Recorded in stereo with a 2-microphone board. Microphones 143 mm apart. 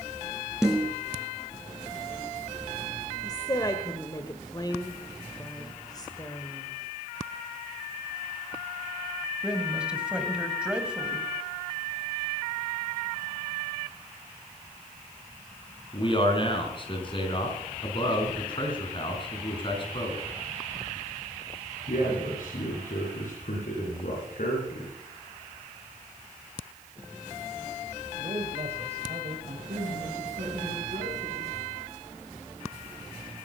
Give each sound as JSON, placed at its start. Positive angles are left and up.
{"t": 0.6, "sound": "a snare drum", "side_deg": -5, "distance_m": 4.0}
{"t": 3.2, "sound": "a woman speaking", "side_deg": 30, "distance_m": 1.2}
{"t": 9.4, "sound": "a man speaking", "side_deg": -5, "distance_m": 2.0}
{"t": 15.9, "sound": "a man speaking", "side_deg": 35, "distance_m": 4.0}
{"t": 21.9, "sound": "a man speaking", "side_deg": 70, "distance_m": 5.5}
{"t": 28.2, "sound": "a man speaking", "side_deg": -55, "distance_m": 1.5}
{"t": 29.7, "sound": "a man speaking", "side_deg": -60, "distance_m": 6.5}